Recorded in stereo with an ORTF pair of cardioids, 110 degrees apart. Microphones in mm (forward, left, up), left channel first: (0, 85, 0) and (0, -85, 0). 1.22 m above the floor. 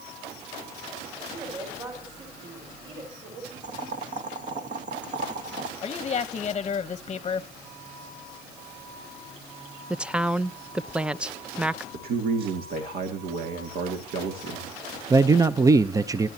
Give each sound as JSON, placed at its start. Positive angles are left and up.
{"t": 1.3, "sound": "a woman speaking", "azimuth_deg": -30, "distance_m": 4.5}
{"t": 3.6, "sound": "boiling", "azimuth_deg": -45, "distance_m": 1.7}
{"t": 5.8, "sound": "a woman speaking", "azimuth_deg": 30, "distance_m": 0.9}
{"t": 9.9, "sound": "a woman speaking", "azimuth_deg": -5, "distance_m": 0.6}
{"t": 11.9, "sound": "a man speaking", "azimuth_deg": -65, "distance_m": 2.0}
{"t": 15.1, "sound": "a man speaking", "azimuth_deg": -20, "distance_m": 0.7}